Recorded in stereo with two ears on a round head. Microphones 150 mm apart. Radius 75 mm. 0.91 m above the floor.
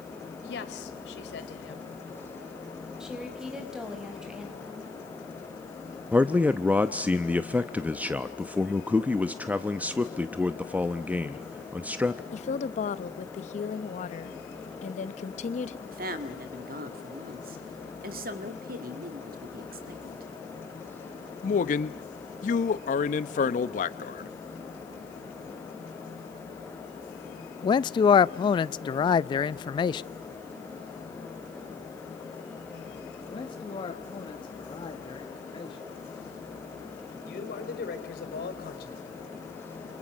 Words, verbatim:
Yes, she said to him. She repeated dully after Annabelle. Hardly had Rod seen the effect of his shout before Mukoki was traveling swiftly toward the fallen game, unstrapped. He filled a bottle with the healing water, and then continued. Family had been gone for months, and so no pity needed to be explained. Morgan, you are an infernal blackguard. Whence do our opponents derive their information? Whence do our opponents derive their information? You are the directors of all conscience.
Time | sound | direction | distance
0.4 | a woman speaking | 75° left (ahead or behind) | 3.5 m
3.0 | a woman speaking | 5° right (ahead or behind) | 4.5 m
6.1 | a man speaking | 10° right (ahead or behind) | 0.7 m
12.3 | a woman speaking | 45° left (ahead or behind) | 1.0 m
15.9 | a woman speaking | 60° right (ahead or behind) | 2.0 m
21.4 | a man speaking | 50° left (ahead or behind) | 1.1 m
27.6 | a man speaking | 30° left (ahead or behind) | 0.5 m
33.3 | a man speaking | 30° left (ahead or behind) | 1.9 m
37.2 | a man speaking | 60° left (ahead or behind) | 4.5 m